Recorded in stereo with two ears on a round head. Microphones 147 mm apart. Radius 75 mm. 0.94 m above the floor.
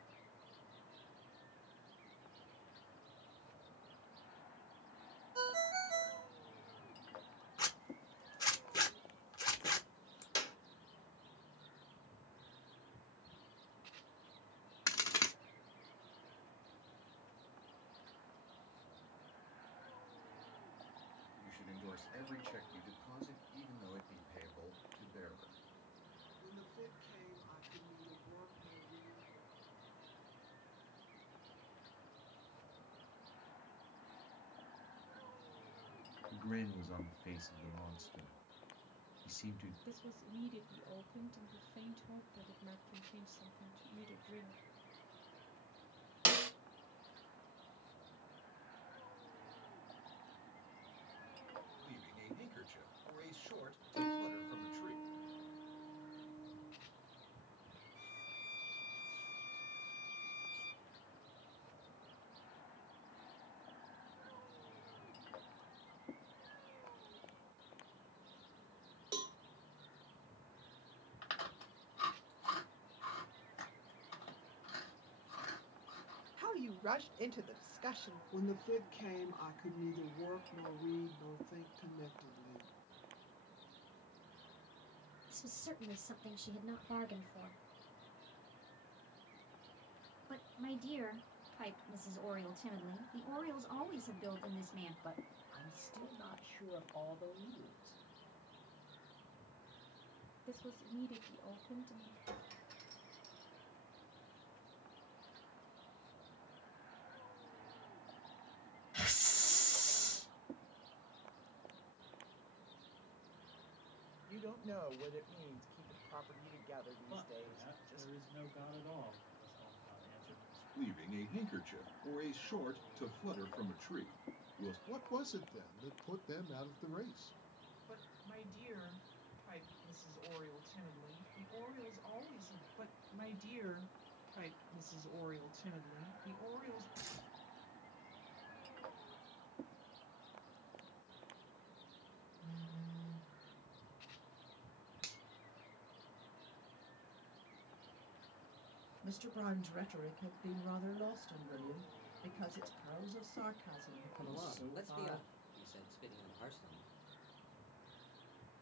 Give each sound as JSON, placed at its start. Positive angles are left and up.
{"t": 5.3, "sound": "a ringtone", "side_deg": -35, "distance_m": 0.6}
{"t": 7.6, "sound": "a zipper", "side_deg": 25, "distance_m": 0.8}
{"t": 10.3, "sound": "a clap", "side_deg": 25, "distance_m": 0.8}
{"t": 14.9, "sound": "a crack", "side_deg": 20, "distance_m": 0.5}
{"t": 21.4, "sound": "a man speaking", "side_deg": -10, "distance_m": 1.9}
{"t": 26.4, "sound": "a woman speaking", "side_deg": -70, "distance_m": 1.3}
{"t": 36.3, "sound": "a man speaking", "side_deg": 60, "distance_m": 0.8}
{"t": 39.9, "sound": "a woman speaking", "side_deg": -35, "distance_m": 0.9}
{"t": 46.2, "sound": "a snare drum", "side_deg": -10, "distance_m": 0.7}
{"t": 51.8, "sound": "a man speaking", "side_deg": -70, "distance_m": 1.5}
{"t": 54.0, "sound": "a piano", "side_deg": 25, "distance_m": 0.5}
{"t": 58.0, "sound": "a violin", "side_deg": -20, "distance_m": 1.2}
{"t": 69.1, "sound": "a cowbell", "side_deg": -25, "distance_m": 0.6}
{"t": 71.2, "sound": "chewing", "side_deg": 40, "distance_m": 1.7}
{"t": 76.4, "sound": "a woman speaking", "side_deg": -30, "distance_m": 0.6}
{"t": 78.3, "sound": "a woman speaking", "side_deg": 55, "distance_m": 0.6}
{"t": 85.3, "sound": "a woman speaking", "side_deg": -30, "distance_m": 1.8}
{"t": 90.3, "sound": "a woman speaking", "side_deg": -5, "distance_m": 1.5}
{"t": 95.0, "sound": "a man speaking", "side_deg": 10, "distance_m": 1.3}
{"t": 100.5, "sound": "a woman speaking", "side_deg": 10, "distance_m": 0.9}
{"t": 102.3, "sound": "a clink", "side_deg": -55, "distance_m": 1.3}
{"t": 108.9, "sound": "a hiss", "side_deg": 5, "distance_m": 1.8}
{"t": 114.3, "sound": "a woman speaking", "side_deg": -15, "distance_m": 0.6}
{"t": 117.1, "sound": "a man speaking", "side_deg": -25, "distance_m": 1.9}
{"t": 120.8, "sound": "a man speaking", "side_deg": 45, "distance_m": 1.4}
{"t": 124.9, "sound": "a man speaking", "side_deg": 25, "distance_m": 0.5}
{"t": 127.9, "sound": "a woman speaking", "side_deg": -10, "distance_m": 1.9}
{"t": 132.8, "sound": "a woman speaking", "side_deg": -55, "distance_m": 1.1}
{"t": 136.9, "sound": "tearing paper", "side_deg": -15, "distance_m": 0.6}
{"t": 142.4, "sound": "a phone buzzing", "side_deg": 0, "distance_m": 1.8}
{"t": 145.0, "sound": "a finger snap", "side_deg": -65, "distance_m": 1.1}
{"t": 149.0, "sound": "a woman speaking", "side_deg": -65, "distance_m": 1.3}
{"t": 154.2, "sound": "a man speaking", "side_deg": 35, "distance_m": 0.9}